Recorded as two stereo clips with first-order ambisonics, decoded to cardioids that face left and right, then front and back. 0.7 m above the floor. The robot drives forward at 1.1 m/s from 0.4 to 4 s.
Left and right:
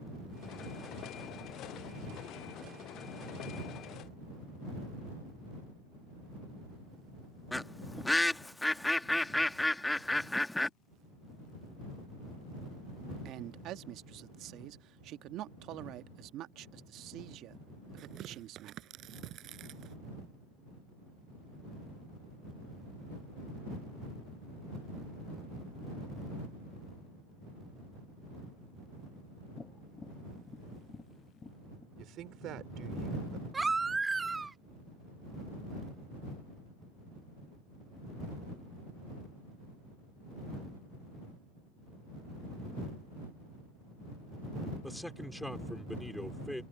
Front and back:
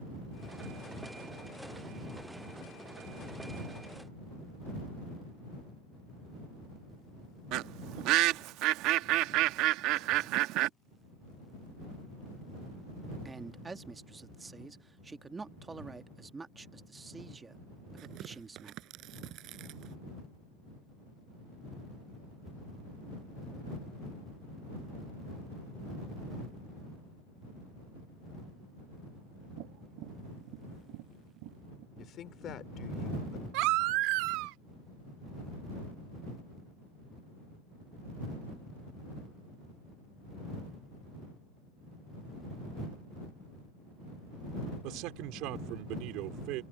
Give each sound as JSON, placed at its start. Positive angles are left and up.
{"t": 7.5, "sound": "a bird", "azimuth_deg": 175}
{"t": 13.2, "sound": "a man speaking", "azimuth_deg": -105}
{"t": 18.0, "sound": "tearing paper", "azimuth_deg": -140}
{"t": 29.6, "sound": "tapping", "azimuth_deg": 165}
{"t": 32.0, "sound": "a woman speaking", "azimuth_deg": -50}
{"t": 33.5, "sound": "a baby crying", "azimuth_deg": -170}
{"t": 44.8, "sound": "a man speaking", "azimuth_deg": 180}